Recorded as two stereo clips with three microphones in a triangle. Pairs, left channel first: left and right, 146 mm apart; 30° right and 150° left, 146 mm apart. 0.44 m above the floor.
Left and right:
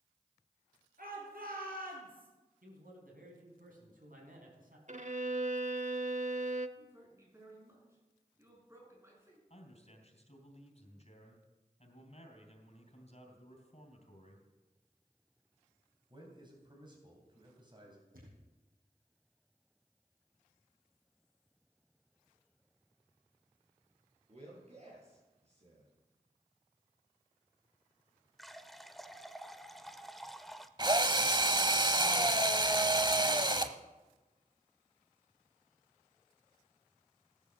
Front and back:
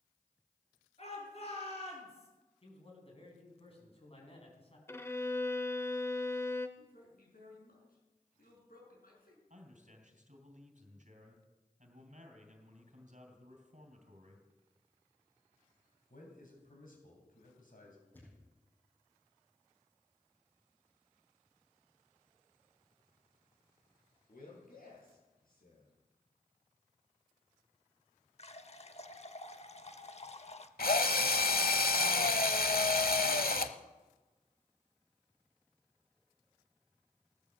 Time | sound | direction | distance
1.0 | a shout | 75° right | 7.5 m
2.6 | a man speaking | 75° right | 5 m
4.9 | a violin | 100° right | 0.9 m
6.8 | a man speaking | 20° right | 6 m
9.5 | a man speaking | 125° left | 3 m
16.1 | a man speaking | 35° right | 3.5 m
18.1 | a thud | 110° right | 4 m
24.3 | a man speaking | 45° right | 9.5 m
28.4 | a running tap | straight ahead | 0.8 m
30.8 | a drill | 30° right | 0.9 m